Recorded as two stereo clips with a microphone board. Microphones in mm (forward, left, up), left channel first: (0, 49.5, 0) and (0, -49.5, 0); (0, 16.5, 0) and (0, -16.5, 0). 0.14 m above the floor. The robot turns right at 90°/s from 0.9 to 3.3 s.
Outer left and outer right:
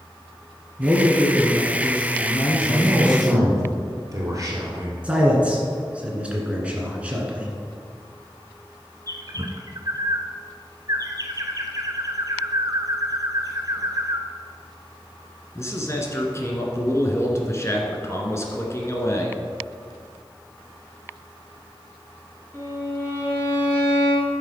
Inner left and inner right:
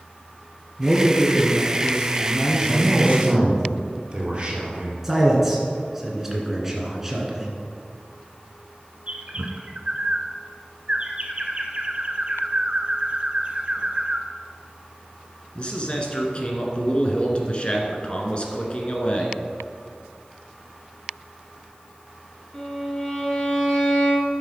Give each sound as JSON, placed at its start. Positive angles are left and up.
{"t": 0.8, "sound": "a man speaking", "azimuth_deg": -35, "distance_m": 2.5}
{"t": 2.6, "sound": "a man speaking", "azimuth_deg": -100, "distance_m": 3.0}
{"t": 5.0, "sound": "a man speaking", "side_deg": -15, "distance_m": 2.0}
{"t": 9.1, "sound": "a bird", "side_deg": -40, "distance_m": 1.0}
{"t": 15.6, "sound": "a man speaking", "side_deg": 30, "distance_m": 1.6}
{"t": 22.5, "sound": "a violin", "side_deg": 25, "distance_m": 1.7}